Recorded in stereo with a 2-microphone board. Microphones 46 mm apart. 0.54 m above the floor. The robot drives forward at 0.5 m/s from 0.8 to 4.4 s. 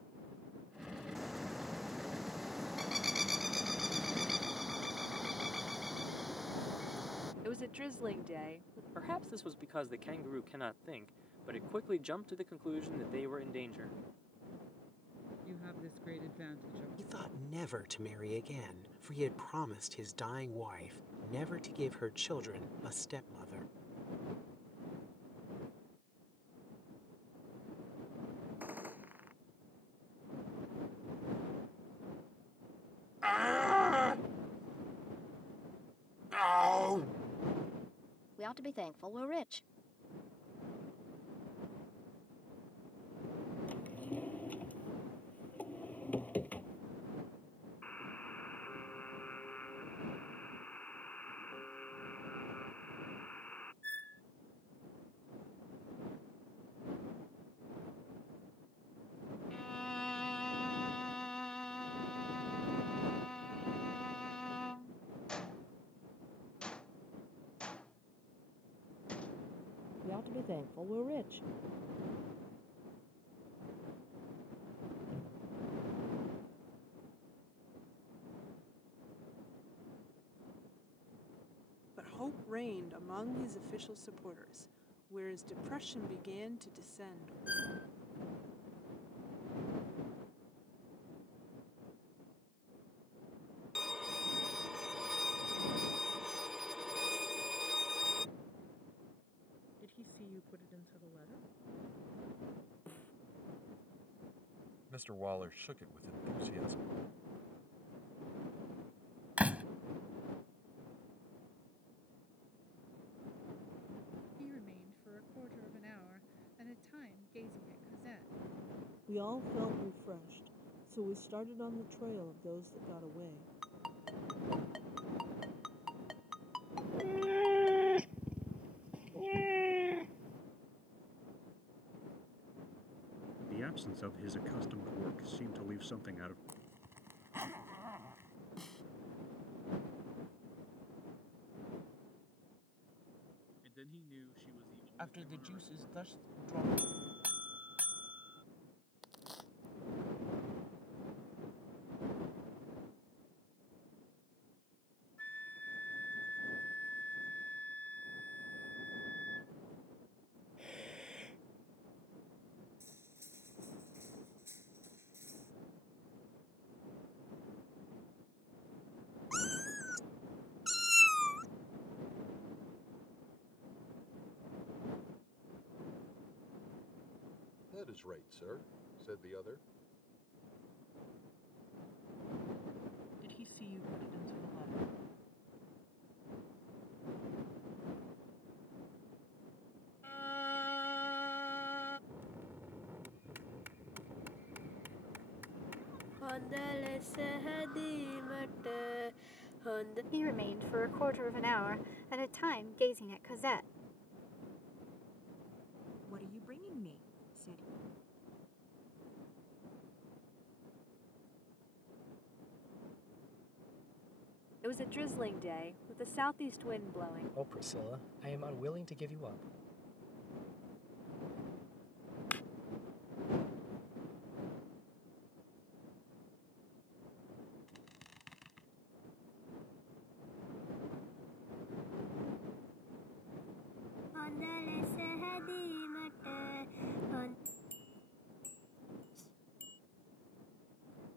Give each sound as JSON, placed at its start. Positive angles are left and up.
{"t": 1.1, "sound": "a bird", "side_deg": 0}
{"t": 7.4, "sound": "a woman speaking", "side_deg": -25}
{"t": 8.9, "sound": "a man speaking", "side_deg": -20}
{"t": 15.4, "sound": "a woman speaking", "side_deg": -30}
{"t": 17.0, "sound": "a woman speaking", "side_deg": -5}
{"t": 28.6, "sound": "a gunshot", "side_deg": -45}
{"t": 33.2, "sound": "a shout", "side_deg": -20}
{"t": 38.4, "sound": "a woman speaking", "side_deg": 20}
{"t": 43.7, "sound": "a drawer", "side_deg": 40}
{"t": 47.8, "sound": "a buzzer", "side_deg": 40}
{"t": 53.8, "sound": "a squeak", "side_deg": 40}
{"t": 59.5, "sound": "a violin", "side_deg": 15}
{"t": 65.3, "sound": "footsteps", "side_deg": 20}
{"t": 70.0, "sound": "a woman speaking", "side_deg": -60}
{"t": 75.1, "sound": "a cupboard door", "side_deg": -70}
{"t": 82.0, "sound": "a woman speaking", "side_deg": -5}
{"t": 87.5, "sound": "a squeak", "side_deg": -40}
{"t": 93.8, "sound": "a violin", "side_deg": -5}
{"t": 99.8, "sound": "a woman speaking", "side_deg": 40}
{"t": 102.9, "sound": "a snare drum", "side_deg": 40}
{"t": 104.9, "sound": "a man speaking", "side_deg": -55}
{"t": 109.4, "sound": "a door slam", "side_deg": -35}
{"t": 114.4, "sound": "a woman speaking", "side_deg": 0}
{"t": 119.1, "sound": "a woman speaking", "side_deg": -75}
{"t": 123.6, "sound": "a ringtone", "side_deg": -15}
{"t": 126.8, "sound": "a cat meowing", "side_deg": -35}
{"t": 133.5, "sound": "a man speaking", "side_deg": 5}
{"t": 136.5, "sound": "a zipper", "side_deg": -80}
{"t": 138.6, "sound": "a snare drum", "side_deg": 5}
{"t": 143.6, "sound": "a man speaking", "side_deg": 5}
{"t": 145.0, "sound": "a woman speaking", "side_deg": -25}
{"t": 146.8, "sound": "a buzzer", "side_deg": -40}
{"t": 149.0, "sound": "a crack", "side_deg": 0}
{"t": 155.2, "sound": "a flute", "side_deg": 30}
{"t": 160.6, "sound": "breathing", "side_deg": -20}
{"t": 162.8, "sound": "cutlery clinking", "side_deg": -85}
{"t": 169.3, "sound": "a cat meowing", "side_deg": 0}
{"t": 177.7, "sound": "a man speaking", "side_deg": 20}
{"t": 183.2, "sound": "a woman speaking", "side_deg": 40}
{"t": 190.0, "sound": "a violin", "side_deg": 60}
{"t": 192.1, "sound": "a bell", "side_deg": -55}
{"t": 196.2, "sound": "singing", "side_deg": -5}
{"t": 200.1, "sound": "a woman speaking", "side_deg": 60}
{"t": 206.1, "sound": "a woman speaking", "side_deg": 15}
{"t": 214.6, "sound": "a woman speaking", "side_deg": 50}
{"t": 217.3, "sound": "a man speaking", "side_deg": -5}
{"t": 222.3, "sound": "a clap", "side_deg": 45}
{"t": 227.7, "sound": "a squeak", "side_deg": 5}
{"t": 234.1, "sound": "singing", "side_deg": 60}
{"t": 237.4, "sound": "a bell", "side_deg": 70}
{"t": 239.2, "sound": "a whoosh", "side_deg": 5}